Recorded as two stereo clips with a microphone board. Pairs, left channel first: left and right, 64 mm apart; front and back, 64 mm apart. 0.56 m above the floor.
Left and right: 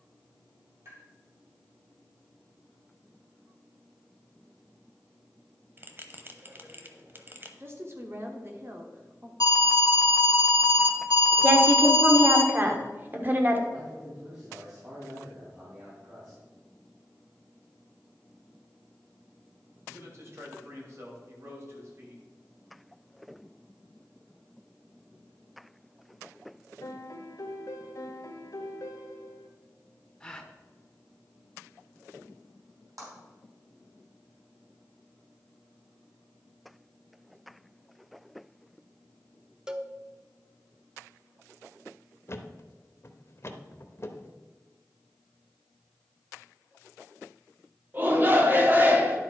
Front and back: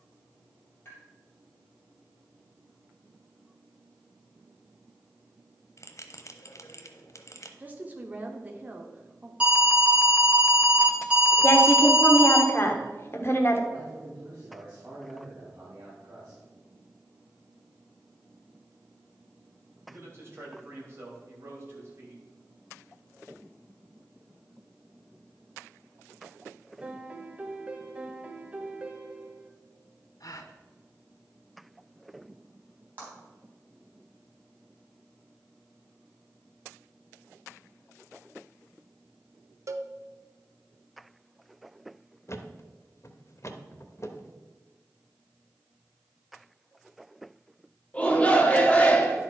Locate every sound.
0.8 s tapping: 50° right, 2.5 m
5.8 s a bell: 35° right, 0.8 m
7.6 s a woman speaking: 125° right, 1.2 m
9.4 s an alarm: 115° left, 1.3 m
11.4 s a woman speaking: 40° right, 1.2 m
13.7 s a man speaking: 130° right, 3 m
19.9 s a man speaking: 135° right, 2.5 m
26.8 s a piano: 115° left, 0.7 m
30.2 s a gasp: 10° left, 0.7 m
33.0 s a clap: 120° right, 3 m
39.7 s a cowbell: 165° right, 0.5 m
42.3 s a thud: 40° left, 0.7 m
47.9 s a shout: 55° right, 1.1 m